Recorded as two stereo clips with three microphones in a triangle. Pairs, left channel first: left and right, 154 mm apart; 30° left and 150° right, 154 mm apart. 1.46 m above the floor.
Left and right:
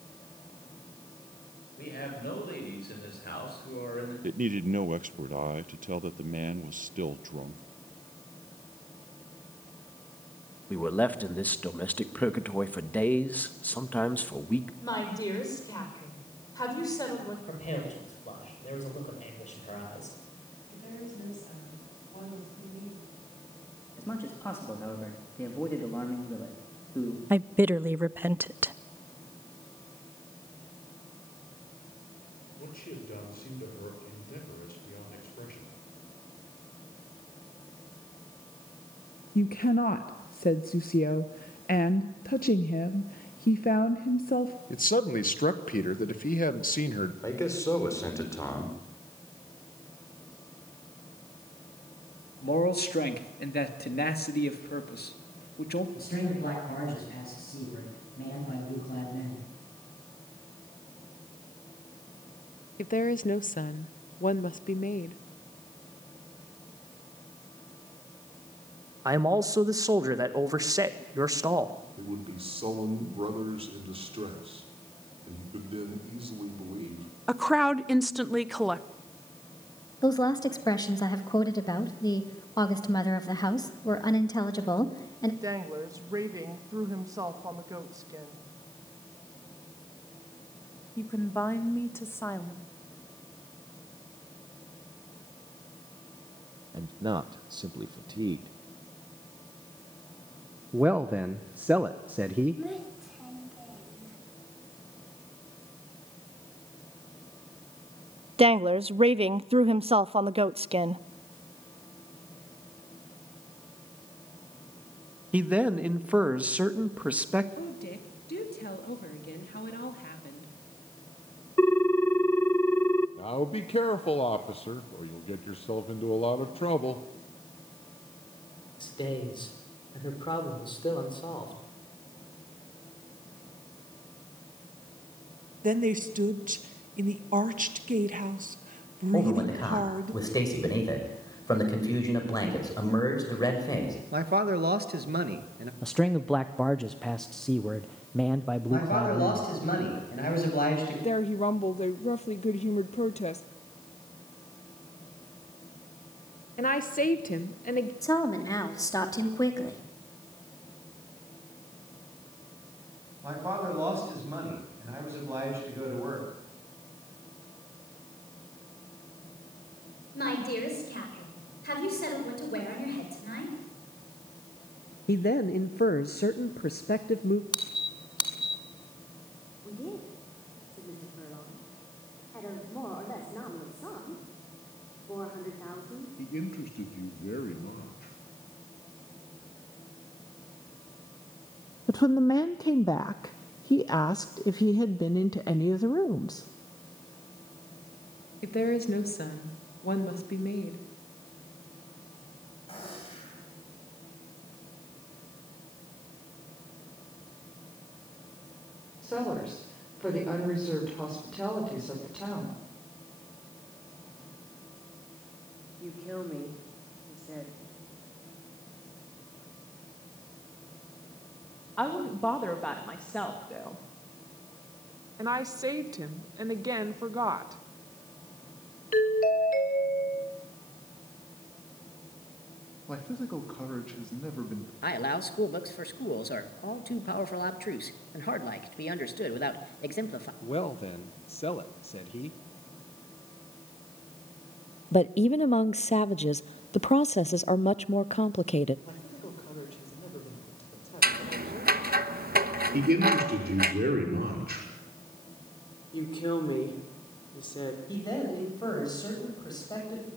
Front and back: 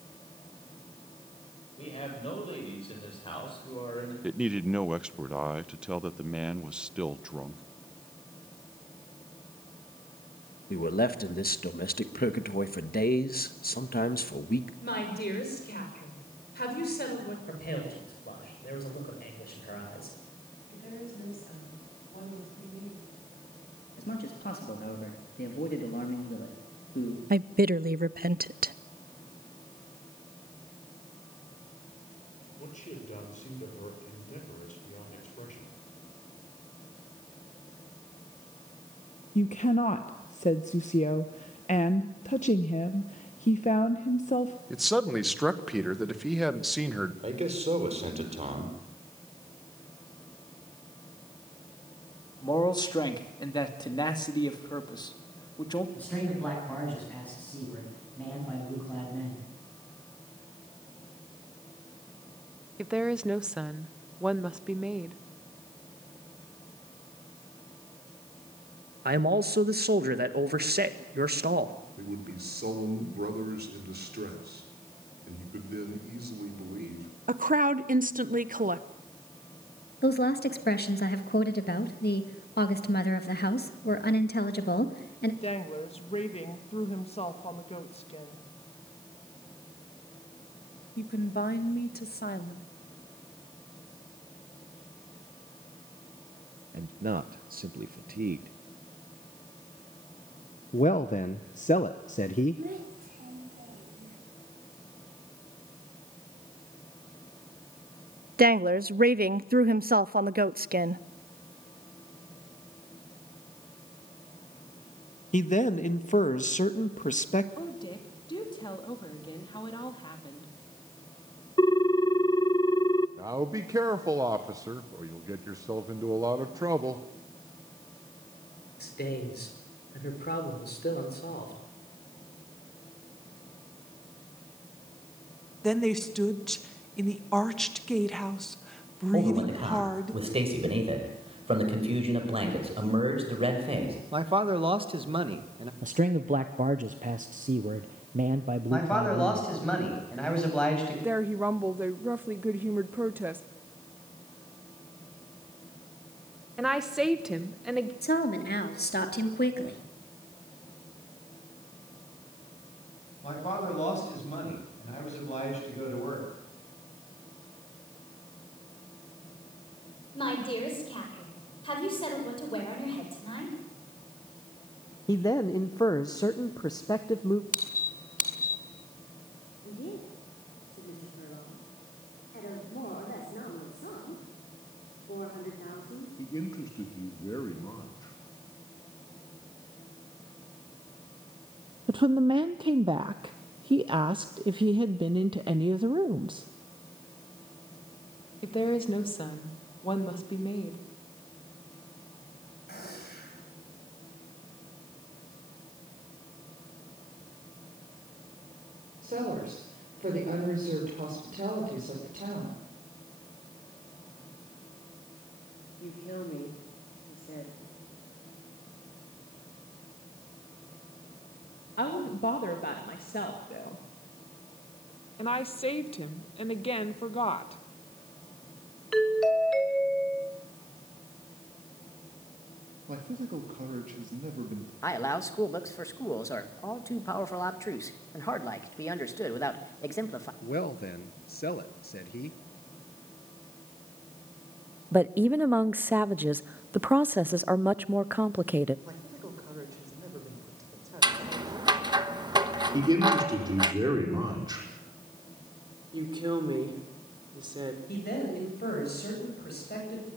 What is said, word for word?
We have no ladies in this house who are in... It needed no expert eye to tell that the man was still drunk. We were left in this domestic purgatory for days, sometimes for weeks. My dearest Catherine, have you settled with... Her pale cheeks flushed. There was a look of anguish in her eyes. If there is no sound, one will be... As much as possible, however, they avoided alarming Lilith, who... I bitterly repented. What she had done seemed to her indecorous beyond expression. You cannot, said Soussio, and, touching him, he found himself... It suddenly struck Peter that if he hadn't seen her... I guess so, assented Tom. Moral strength and that tenacity of purpose, which... The string of black barges passed seaward, manned by blue-clad men. If there is no sun, one must be made. I am also the soldier that overset your stall. They would be sullen brothers in distress, and you could then easily believe. A crowd instantly collected. Those last expressions I have quoted about, the august mother of the house, were unintelligible, and Danglars, raving, threw himself on the goat skin. You can bind me to silence. And not simply fatigued. Well then, sell it, said he. Danglars, raving, threw himself on the goat skin. He then infers certain perspective. Oh, Dick, do tell over again how it all happened. Now be careful, officer, or you'll get yourself into a lot of trouble. Days, and her problem is still unsolved. Then they stood in the arched gatehouse, breathing hard. With Stacy beneath it. From the confusion of blankets emerged the red face. My father lost his money. And a string of black barges passed seaward, manned by blue. My father lost his money, and I was obliged to... There he rumbled a roughly good-humored protest. And I saved him, and a... Solomon Owl stopped him quickly. My father lost his money, and I was obliged to go to work. My dearest Catherine, have you settled what to wear on your head tonight? He then infers certain prospective moves. We did, said Missus Furlong, at a more or less nominal sum. Four hundred thousand. He interested you very much. But when the man came back, he asked if he had been into any of the rooms. If there is no sun, one must be made. Cellars for the unreserved hospitalities of the town. You kill me, he said. I wouldn't bother about it myself, though. And I saved him, and again forgot. My physical courage has never been... I allow school books for schools are all too powerful, obtruse, and hard-like to be understood without exemplifying. Well then, sell it, said he. But even among savages, the processes are much more complicated. My physical courage has never been put to the test. He interested you very much. You kill me, he said. He then infers certain perspective...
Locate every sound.
1.8 s a man speaking: 80° left, 8.5 m; by 4.1 s 90° left, 7.5 m
4.2 s a man speaking: 65° right, 0.7 m
10.7 s a man speaking: 10° left, 1.4 m
14.8 s a woman speaking: 25° left, 6 m
17.5 s a man speaking: 50° left, 8 m
20.7 s a woman speaking: 50° left, 10 m
24.0 s a man speaking: 15° left, 3 m
27.3 s a woman speaking: 170° right, 0.6 m
32.6 s a man speaking: 70° left, 6.5 m
39.4 s a woman speaking: 70° left, 1.0 m
44.7 s a man speaking: 120° left, 1.4 m
47.2 s a man speaking: 160° left, 4.5 m
52.4 s a man speaking: 95° left, 2 m
56.0 s a man speaking: 110° left, 9.5 m
62.8 s a woman speaking: 125° left, 0.6 m
69.0 s a man speaking: 160° right, 1.5 m
72.0 s a man speaking: 145° right, 4.5 m
77.3 s a woman speaking: straight behind, 1.0 m
80.0 s a woman speaking: 25° left, 1.9 m
85.4 s a woman speaking: 20° right, 2 m
91.0 s a woman speaking: 15° left, 1.7 m
96.7 s a man speaking: 150° right, 0.6 m
100.7 s a man speaking: 10° right, 0.8 m
102.6 s a child speaking: straight behind, 3.5 m
108.4 s a woman speaking: 140° right, 0.5 m
115.3 s a man speaking: 10° right, 1.4 m
117.6 s a woman speaking: 90° left, 3 m
121.6 s a ringtone: 35° left, 0.6 m
123.2 s a man speaking: 140° left, 1.1 m
128.8 s a man speaking: 30° left, 4.5 m
135.6 s a woman speaking: 60° right, 2 m
139.1 s a man speaking: 155° left, 6 m
144.1 s a man speaking: 95° right, 1.6 m
145.8 s a man speaking: 175° left, 0.9 m
148.7 s a man speaking: 115° left, 8 m
151.0 s a woman speaking: 135° left, 0.7 m
156.6 s a woman speaking: 125° left, 1.4 m
158.0 s a woman speaking: 20° left, 3 m
163.2 s a man speaking: 15° right, 9.5 m
170.1 s a woman speaking: 85° left, 7 m
175.1 s a man speaking: 95° left, 0.9 m
177.5 s a squeak: 35° left, 1.5 m
179.6 s a woman speaking: 15° left, 4 m
186.2 s a man speaking: 95° left, 2 m
191.9 s a woman speaking: 155° left, 0.6 m
198.4 s a woman speaking: 85° left, 2.5 m
202.7 s a gunshot: 35° left, 6.5 m
209.0 s a woman speaking: 175° left, 5 m
215.8 s a woman speaking: 5° right, 3.5 m
221.8 s a woman speaking: 10° left, 2.5 m
225.2 s a woman speaking: 25° right, 1.2 m
228.9 s a doorbell: 115° left, 1.6 m
232.9 s a man speaking: 175° left, 2.5 m
234.8 s a man speaking: 100° left, 2.0 m
240.4 s a man speaking: 40° left, 1.2 m
244.9 s a woman speaking: 135° left, 0.7 m
248.8 s a man speaking: 140° left, 5 m
251.0 s scissors: 85° right, 1.1 m
252.7 s a man speaking: 85° right, 5.5 m
255.9 s a woman speaking: 150° left, 4 m
257.9 s a man speaking: 25° left, 9 m